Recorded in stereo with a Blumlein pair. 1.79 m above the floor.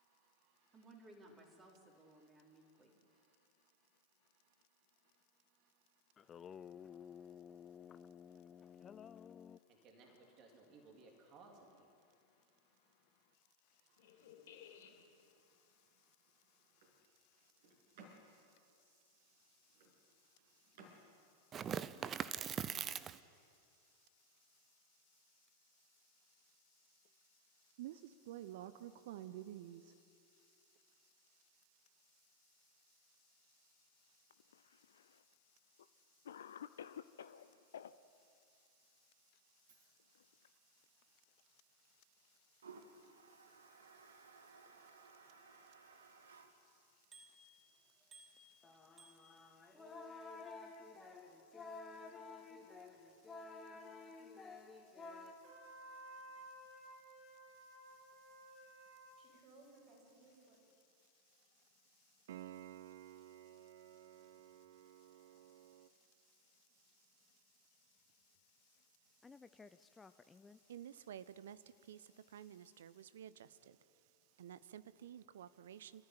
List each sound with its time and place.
0.7 s a woman speaking: 25° right, 4 m
6.2 s singing: 20° left, 0.5 m
9.7 s a man speaking: 35° right, 3.5 m
14.0 s a squeak: 55° left, 3.5 m
16.8 s a drawer: 55° right, 6 m
21.5 s tearing paper: 25° right, 0.7 m
27.8 s a woman speaking: 50° right, 0.8 m
34.3 s a cough: 65° left, 0.6 m
39.7 s a dropped coin: 60° right, 5 m
42.6 s a toilet flushing: 65° right, 1.8 m
47.1 s a bicycle bell: 25° right, 4.5 m
48.6 s singing: 15° left, 2.5 m
55.4 s a trumpet: 45° right, 9.5 m
59.2 s a woman speaking: 35° right, 7.5 m
62.3 s a piano: 55° right, 0.7 m
69.2 s a woman speaking: 10° left, 0.6 m
70.7 s a woman speaking: 60° right, 0.8 m